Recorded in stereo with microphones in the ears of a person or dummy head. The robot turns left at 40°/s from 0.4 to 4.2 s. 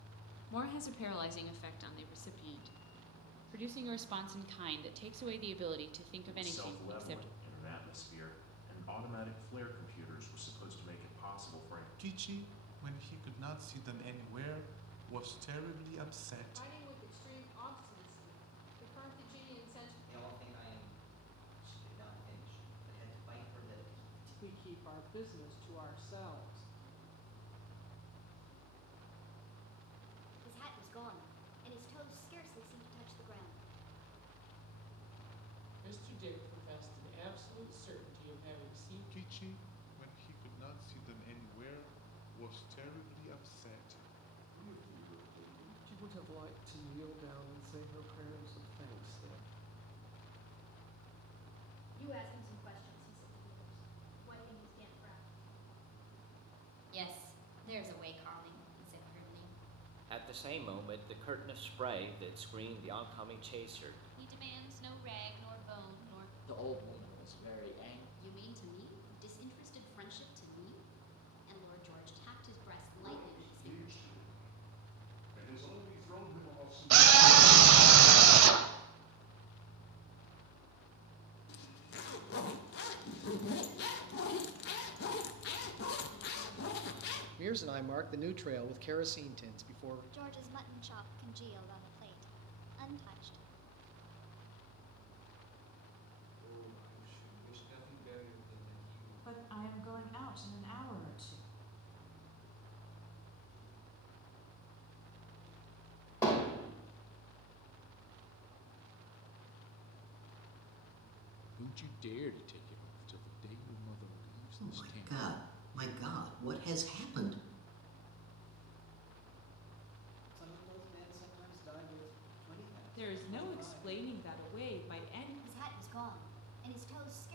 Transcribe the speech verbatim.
More has a paralyzing effect on the recipient, producing a response in kind that takes away the ability to think of anything except in an atmosphere, and automatic flare computers were supposed to make it possible for him. Tichy, when he could not see them anywhere, was terribly upset. Fighting with extreme obstinacy, the Carthaginian sent the only thing I am she did not finish, but had to fight for living. We keep our business to ourselves. His hat was gone, and his toes scarcely seemed to touch the ground. Mister Dick professed an absolute certainty of having seen Tichy, when he could not see them anywhere, was terribly upset. She would have liked to kneel down and say her prayers of thanks then. You ask him some questions, he said to the others, wiping his damp brow. Yes, there's a way, Carling, he said grimly. At the same moment, the curtain of spray that screened the oncoming chaser. He demands no rag, nor bone, nor... The old woman was very angry. You mean to me? Disinterested friendship to me? And Lord George tapped his breast lightly with his fingers. And has only thrown him off some... Mears and I marked the new trail with kerosene tins before... George's mutton chop congealed on the plate, untouched. Oh, I should wish nothing better than that you... But I am going out in an hour or two. Don't you dare to take it off till the day your mother leaves this town. Oh my God, my God, what has happened? Some of those men sometimes die with twenty thousand. There is no explaining that away by any... His hat was gone, and his toes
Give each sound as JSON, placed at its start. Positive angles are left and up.
{"t": 0.5, "sound": "a woman speaking", "azimuth_deg": 110, "distance_m": 0.6}
{"t": 6.3, "sound": "a man speaking", "side_deg": 60, "distance_m": 1.0}
{"t": 12.0, "sound": "a man speaking", "side_deg": -75, "distance_m": 0.9}
{"t": 16.6, "sound": "a woman speaking", "side_deg": 25, "distance_m": 1.0}
{"t": 20.1, "sound": "a man speaking", "side_deg": -15, "distance_m": 4.5}
{"t": 24.4, "sound": "a woman speaking", "side_deg": 25, "distance_m": 0.6}
{"t": 30.4, "sound": "a woman speaking", "side_deg": 5, "distance_m": 1.2}
{"t": 35.8, "sound": "a woman speaking", "side_deg": -50, "distance_m": 3.0}
{"t": 39.1, "sound": "a man speaking", "side_deg": 40, "distance_m": 0.6}
{"t": 44.5, "sound": "a man speaking", "side_deg": -40, "distance_m": 1.4}
{"t": 45.9, "sound": "a woman speaking", "side_deg": -10, "distance_m": 0.6}
{"t": 52.0, "sound": "a woman speaking", "side_deg": 45, "distance_m": 1.6}
{"t": 56.9, "sound": "a woman speaking", "side_deg": -50, "distance_m": 1.4}
{"t": 60.1, "sound": "a man speaking", "side_deg": -20, "distance_m": 0.5}
{"t": 64.2, "sound": "a woman speaking", "side_deg": -80, "distance_m": 0.9}
{"t": 66.5, "sound": "a man speaking", "side_deg": 70, "distance_m": 1.2}
{"t": 68.2, "sound": "a woman speaking", "side_deg": 65, "distance_m": 1.1}
{"t": 73.0, "sound": "a man speaking", "side_deg": 5, "distance_m": 2.5}
{"t": 76.9, "sound": "a scream", "side_deg": -55, "distance_m": 0.7}
{"t": 81.5, "sound": "a zipper", "side_deg": 50, "distance_m": 0.6}
{"t": 87.4, "sound": "a man speaking", "side_deg": -45, "distance_m": 0.6}
{"t": 90.1, "sound": "a woman speaking", "side_deg": -90, "distance_m": 0.6}
{"t": 96.4, "sound": "a man speaking", "side_deg": -45, "distance_m": 3.0}
{"t": 99.2, "sound": "a woman speaking", "side_deg": 25, "distance_m": 1.3}
{"t": 106.2, "sound": "hammering", "side_deg": 15, "distance_m": 2.5}
{"t": 111.6, "sound": "a man speaking", "side_deg": 60, "distance_m": 0.5}
{"t": 114.6, "sound": "a man speaking", "side_deg": -70, "distance_m": 1.8}
{"t": 120.3, "sound": "a man speaking", "side_deg": 10, "distance_m": 2.5}
{"t": 123.0, "sound": "a woman speaking", "side_deg": 55, "distance_m": 0.8}
{"t": 125.4, "sound": "a woman speaking", "side_deg": -75, "distance_m": 0.9}